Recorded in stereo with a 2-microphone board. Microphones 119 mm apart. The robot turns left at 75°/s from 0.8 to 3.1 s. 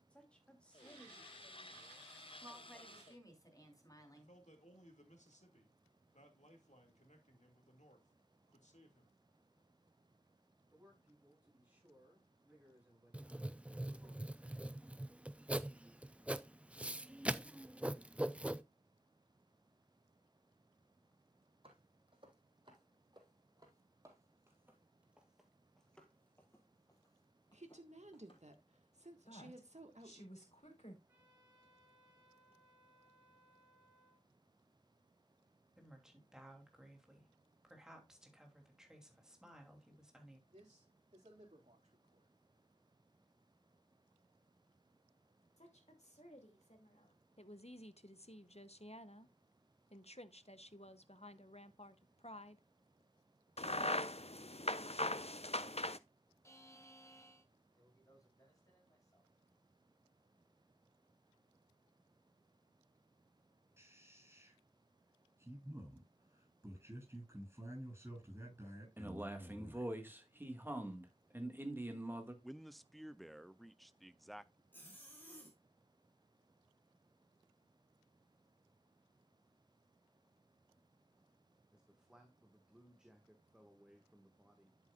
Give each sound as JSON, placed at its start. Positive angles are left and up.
{"t": 0.1, "sound": "a woman speaking", "azimuth_deg": 170, "distance_m": 3.0}
{"t": 2.4, "sound": "a woman speaking", "azimuth_deg": -160, "distance_m": 3.0}
{"t": 4.1, "sound": "a man speaking", "side_deg": 90, "distance_m": 2.0}
{"t": 10.7, "sound": "a man speaking", "side_deg": -15, "distance_m": 7.5}
{"t": 13.1, "sound": "writing", "side_deg": -10, "distance_m": 0.5}
{"t": 21.6, "sound": "footsteps", "side_deg": -50, "distance_m": 4.0}
{"t": 27.5, "sound": "a woman speaking", "side_deg": -75, "distance_m": 1.7}
{"t": 29.2, "sound": "a woman speaking", "side_deg": 75, "distance_m": 3.5}
{"t": 31.1, "sound": "a trumpet", "side_deg": -15, "distance_m": 8.0}
{"t": 35.8, "sound": "a woman speaking", "side_deg": -5, "distance_m": 3.0}
{"t": 40.5, "sound": "a man speaking", "side_deg": -80, "distance_m": 3.5}
{"t": 45.6, "sound": "a woman speaking", "side_deg": 70, "distance_m": 2.5}
{"t": 47.4, "sound": "a woman speaking", "side_deg": 65, "distance_m": 0.8}
{"t": 53.6, "sound": "a crack", "side_deg": 60, "distance_m": 0.5}
{"t": 56.4, "sound": "a buzzer", "side_deg": 25, "distance_m": 0.9}
{"t": 57.8, "sound": "a man speaking", "side_deg": 30, "distance_m": 8.0}
{"t": 63.8, "sound": "a man speaking", "side_deg": -20, "distance_m": 8.5}
{"t": 69.0, "sound": "a man speaking", "side_deg": -20, "distance_m": 1.8}
{"t": 72.4, "sound": "a man speaking", "side_deg": 0, "distance_m": 0.6}
{"t": 74.7, "sound": "a zipper", "side_deg": 15, "distance_m": 3.5}
{"t": 81.7, "sound": "a man speaking", "side_deg": -5, "distance_m": 1.6}